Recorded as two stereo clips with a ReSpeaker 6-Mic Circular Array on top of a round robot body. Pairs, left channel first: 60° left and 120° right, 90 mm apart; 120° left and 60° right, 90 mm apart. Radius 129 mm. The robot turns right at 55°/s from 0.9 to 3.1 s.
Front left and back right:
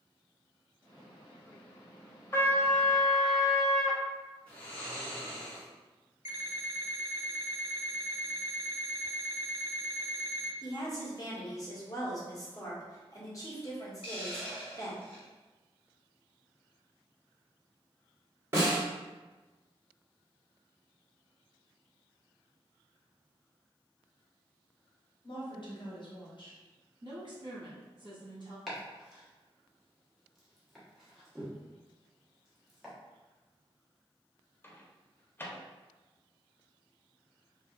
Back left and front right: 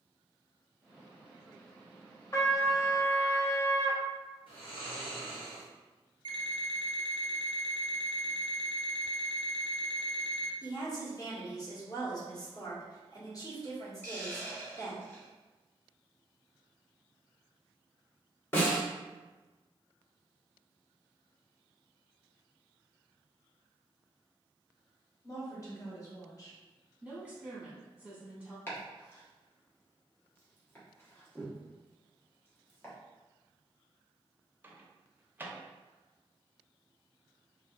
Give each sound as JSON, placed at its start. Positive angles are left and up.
{"t": 2.3, "sound": "a trumpet", "azimuth_deg": 95, "distance_m": 0.7}
{"t": 4.5, "sound": "snoring", "azimuth_deg": 135, "distance_m": 1.7}
{"t": 6.2, "sound": "an alarm clock", "azimuth_deg": -65, "distance_m": 0.8}
{"t": 10.6, "sound": "a woman speaking", "azimuth_deg": 95, "distance_m": 1.4}
{"t": 14.0, "sound": "a hiss", "azimuth_deg": 50, "distance_m": 0.9}
{"t": 18.5, "sound": "a snare drum", "azimuth_deg": -175, "distance_m": 1.9}
{"t": 25.2, "sound": "a woman speaking", "azimuth_deg": 75, "distance_m": 1.4}
{"t": 27.0, "sound": "a woman speaking", "azimuth_deg": -140, "distance_m": 1.1}
{"t": 28.7, "sound": "chopping", "azimuth_deg": 155, "distance_m": 1.3}
{"t": 34.6, "sound": "a microwave", "azimuth_deg": 5, "distance_m": 0.6}